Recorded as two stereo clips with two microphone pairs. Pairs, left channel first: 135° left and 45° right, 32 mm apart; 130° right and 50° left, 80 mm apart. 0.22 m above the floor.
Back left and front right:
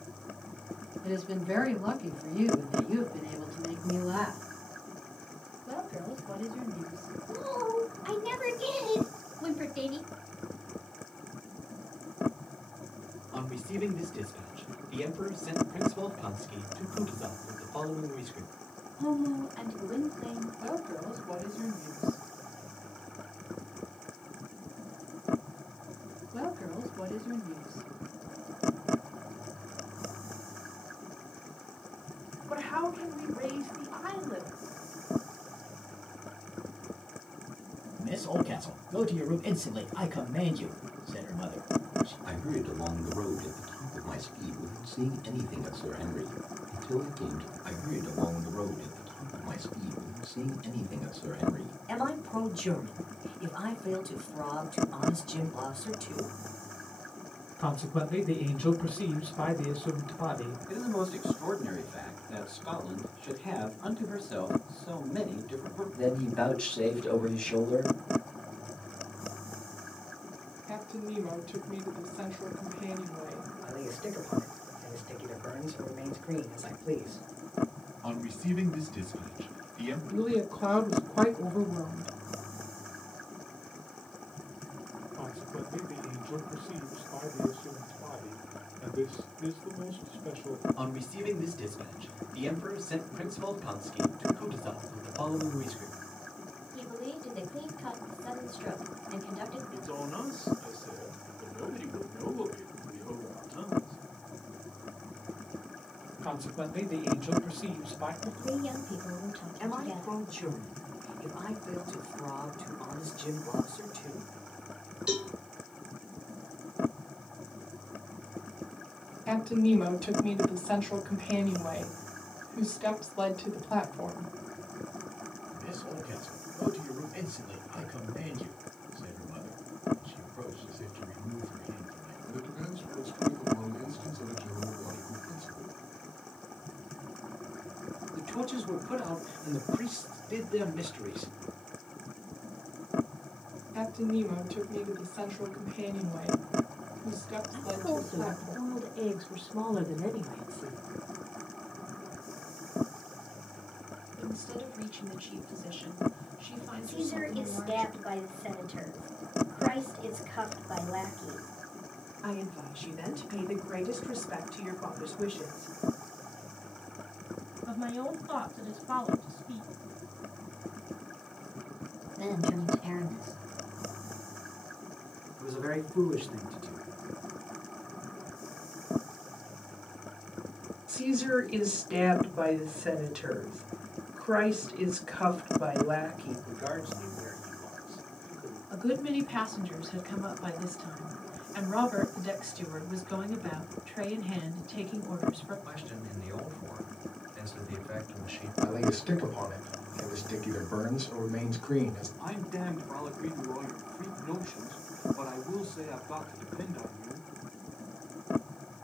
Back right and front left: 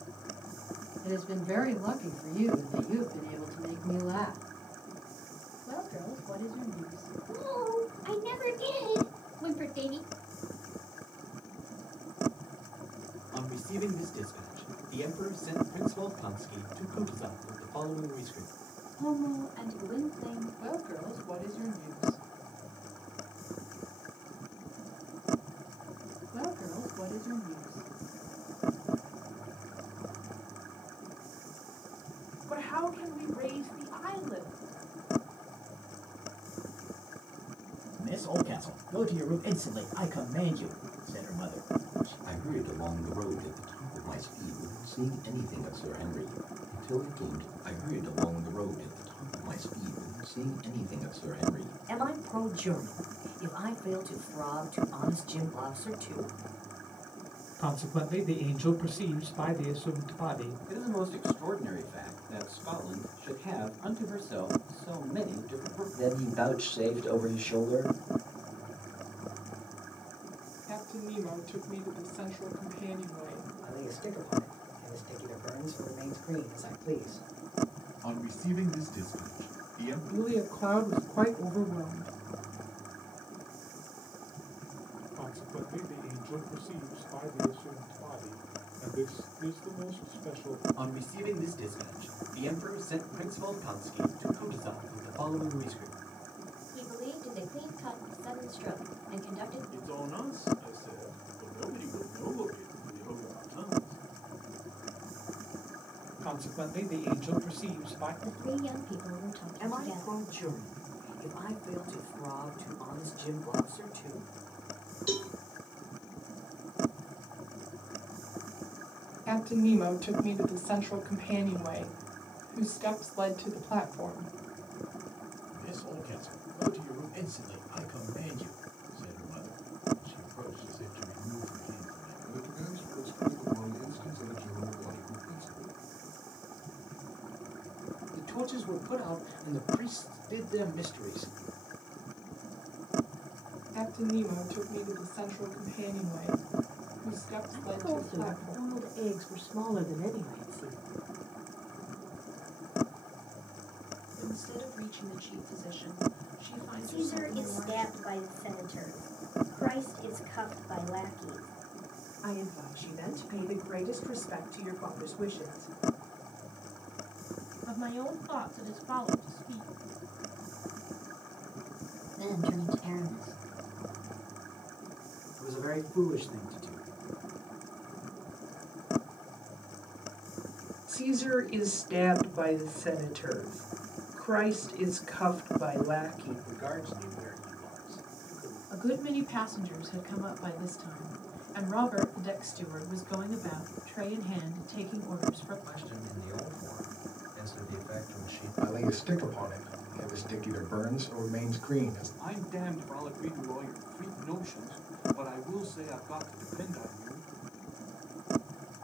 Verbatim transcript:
It has been very lucky for you that you have been able to make me laugh. Well, girls, what is your news? Oh, I never did, whimpered Davy. On receiving this dispatch, the Emperor sent Prince Volkonsky to Kutuzov with the following rescript. Homo and Gwynplaine. Well, girls, what is your news? Well, girls, what is your news? But how can we raise the island? Miss Oldcastle, go to your room instantly. I command you, said her mother. I hurried along the road at the top of my speed without seeing anything of Sir Henry until I came to... I hurried along the road at the top of my speed without seeing anything of Sir Henry. Am I pro-German if I fail to throb to honest Jim Gloucester too? Consequently, the angel perceives by the assumed body. It is a most extraordinary fact that Scotland should have unto herself so many different works. Then he vouchsafed over his shoulder. Captain Nemo took me to the central companionway. I lay a stick upon it, and the stick either burns or remains green, as I please. On receiving this dispatch, the Emperor... Julia Cloud was quite overwhelmed. Consequently, the angel perceives by the assumed body, and this is the most special... On receiving this dispatch, the Emperor sent Prince Volkonsky to Kutuzov with the following rescript. He believed in the clean-cut, sudden stroke, and conducted... It's on us, I said, but nobody will know of it if we hold our tongues. Consequently, the angel perceives by... The three young people were talking Am together. Am I pro-German if I fail to throb to honest Jim Gloucester too? Captain Nemo took me to the central companionway, whose steps led to the platform. Miss Oldcastle, go to your room instantly. I command you, said her mother. She approached as if to remove her hand from my It depends first with one instance of a general logical principle. The torches were put out, and the priests did their mysteries. Captain Nemo took me to the central companionway, whose steps led to the platform. Boiled eggs were smaller than any I had seen. Instead of reaching the chief physician, she finds Caesar is stabbed by the senator. Christ is cuffed by lackeys. I advise you then to pay the greatest respect to your father's wishes. Of my own thoughts it is folly to speak. Then turning to Aramis. It was a very foolish thing to do. Caesar is stabbed by the senators. Christ is cuffed by lackeys. The guards knew where he was. A good many passengers had come up by this time, and Robert, the deck steward, was going about, tray in hand, taking orders for... Question in the old form, as to the effect of the sheep. I lay a stick upon it, and the stick either burns or remains green. As I'm damned if I'll agree to all your freak notions, but I will say I've got to depend on you.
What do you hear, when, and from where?
1.0 s a woman speaking: 50° left, 1.4 m; by 4.4 s 85° right, 2.0 m
5.7 s a woman speaking: 130° right, 1.7 m
7.3 s a woman speaking: 115° right, 1.0 m
13.3 s a man speaking: 125° right, 2.5 m
19.0 s a woman speaking: 90° right, 1.9 m
20.6 s a woman speaking: 55° right, 1.1 m
26.3 s a woman speaking: 105° left, 1.4 m
32.5 s a woman speaking: 80° right, 1.2 m
38.0 s a man speaking: 35° left, 1.6 m
42.2 s a man speaking: 120° right, 1.5 m
47.6 s a man speaking: 25° right, 1.3 m
51.9 s a man speaking: 90° left, 1.0 m
57.6 s a man speaking: 155° left, 1.3 m
60.7 s a man speaking: 85° left, 1.0 m
65.9 s a man speaking: 170° left, 1.1 m
70.7 s a woman speaking: 50° right, 1.2 m
73.6 s a man speaking: 105° right, 2.5 m
78.0 s a man speaking: 130° right, 2 m
80.1 s a woman speaking: 140° right, 1.0 m
85.1 s a man speaking: 55° right, 1.7 m
90.8 s a man speaking: 25° left, 1.1 m
96.7 s a woman speaking: 115° left, 1.4 m
99.7 s a man speaking: 165° right, 1.5 m
106.2 s a man speaking: 25° right, 1.0 m
108.2 s a woman speaking: 95° right, 1.0 m
109.6 s a man speaking: 175° right, 1.2 m
115.1 s a cowbell: 55° right, 1.7 m
119.3 s a woman speaking: straight behind, 1.6 m
125.5 s a man speaking: 85° right, 2.5 m
132.2 s a man speaking: 70° left, 1.2 m
138.2 s a man speaking: 115° right, 1.7 m
143.7 s a woman speaking: 95° right, 1.6 m
147.5 s a woman speaking: 140° right, 1.0 m
154.2 s a woman speaking: 85° right, 2 m
156.8 s a woman speaking: 90° right, 1.8 m
162.2 s a woman speaking: 140° right, 1.2 m
167.7 s a woman speaking: 75° right, 2.5 m
172.2 s a woman speaking: 65° right, 2 m
175.4 s a man speaking: 80° right, 2.5 m
180.9 s a woman speaking: 25° right, 1.0 m
186.4 s a man speaking: 70° right, 1.7 m
188.7 s a woman speaking: 95° right, 1.8 m
195.7 s a man speaking: 110° right, 2.5 m
198.6 s a man speaking: 175° right, 1.2 m
202.2 s a man speaking: 160° left, 1.0 m